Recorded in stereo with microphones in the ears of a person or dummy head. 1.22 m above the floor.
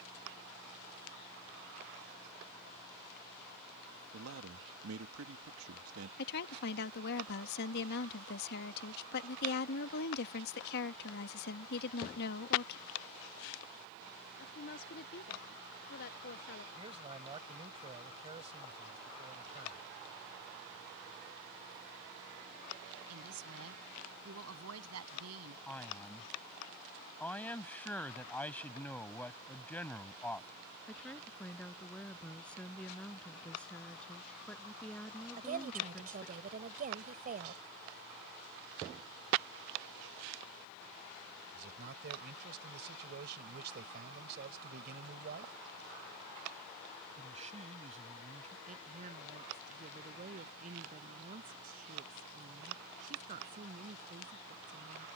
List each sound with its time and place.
4.1 s a man speaking: 80° right
6.2 s a woman speaking: 55° left (ahead or behind)
14.4 s a woman speaking: 50° left (ahead or behind)
16.8 s a man speaking: 30° right (ahead or behind)
23.1 s a woman speaking: 90° right
25.7 s a man speaking: 10° left (ahead or behind)
30.9 s a woman speaking: 5° left (ahead or behind)
35.4 s a woman speaking: 45° right (ahead or behind)
41.5 s a man speaking: 55° right (ahead or behind)
47.2 s a man speaking: 35° right (ahead or behind)
48.7 s a woman speaking: 40° right (ahead or behind)